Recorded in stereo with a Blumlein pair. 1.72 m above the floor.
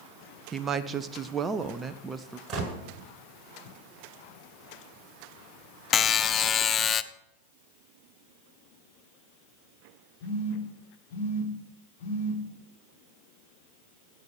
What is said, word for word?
He might just as well own it, was the...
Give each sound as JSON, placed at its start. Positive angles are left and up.
{"t": 0.5, "sound": "a woman speaking", "azimuth_deg": -15, "distance_m": 0.8}
{"t": 2.5, "sound": "a gunshot", "azimuth_deg": -25, "distance_m": 6.0}
{"t": 5.9, "sound": "a buzzer", "azimuth_deg": 25, "distance_m": 0.6}
{"t": 10.2, "sound": "a phone buzzing", "azimuth_deg": 50, "distance_m": 4.5}